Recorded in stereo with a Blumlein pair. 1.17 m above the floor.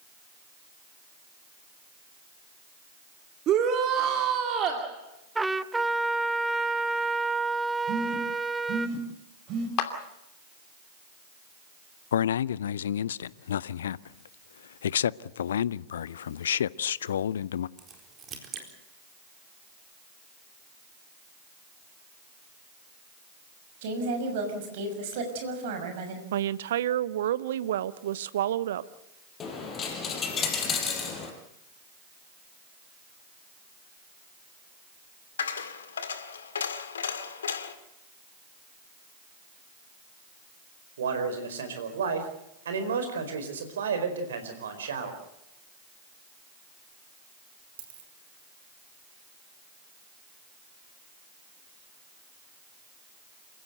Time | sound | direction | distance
3.5 | a shout | 30° right | 2.5 m
5.3 | a trumpet | 10° right | 0.8 m
7.9 | a phone buzzing | 40° right | 5 m
9.8 | a clap | 40° left | 2.5 m
12.1 | a man speaking | 65° left | 0.5 m
17.8 | a crack | 25° right | 4 m
23.8 | a woman speaking | 55° right | 6 m
26.3 | a woman speaking | 60° right | 0.9 m
29.4 | a dropped coin | 25° left | 4.5 m
35.4 | a dropped coin | 65° left | 1.8 m
41.0 | a man speaking | 65° right | 4.5 m
47.8 | a dropped coin | 55° right | 5 m